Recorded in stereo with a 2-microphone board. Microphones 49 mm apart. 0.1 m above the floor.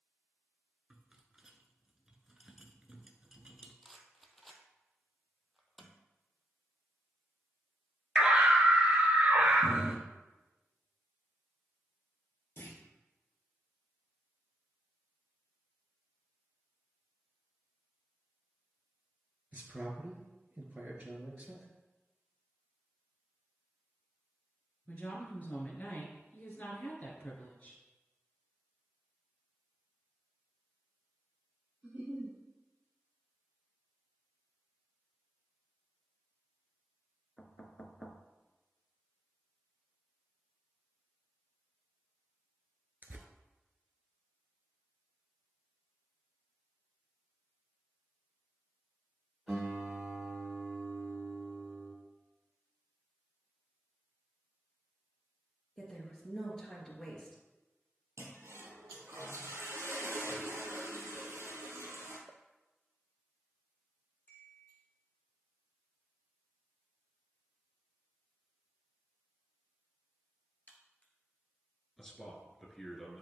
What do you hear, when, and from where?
0.9 s a rattle: 15° right (ahead or behind), 0.8 m
3.8 s a rattle: centre (ahead or behind), 1.0 m
8.2 s a scream: 25° right (ahead or behind), 1.4 m
12.6 s a clunk: 50° left (ahead or behind), 2 m
19.5 s a man speaking: 35° right (ahead or behind), 1.8 m
24.9 s a woman speaking: 35° left (ahead or behind), 1.5 m
31.8 s a giggle: 25° right (ahead or behind), 3 m
37.4 s knocking: 30° left (ahead or behind), 0.9 m
43.0 s tearing paper: 40° right (ahead or behind), 1.0 m
49.5 s a guitar: 15° right (ahead or behind), 3.5 m
55.8 s a woman speaking: 10° left (ahead or behind), 2 m
58.2 s a toilet flushing: 70° right (ahead or behind), 1.4 m
62.3 s a pop: 45° right (ahead or behind), 0.6 m
64.3 s a chime: 35° left (ahead or behind), 2.5 m
70.7 s a crack: 25° left (ahead or behind), 1.5 m
72.0 s a man speaking: 10° left (ahead or behind), 1.5 m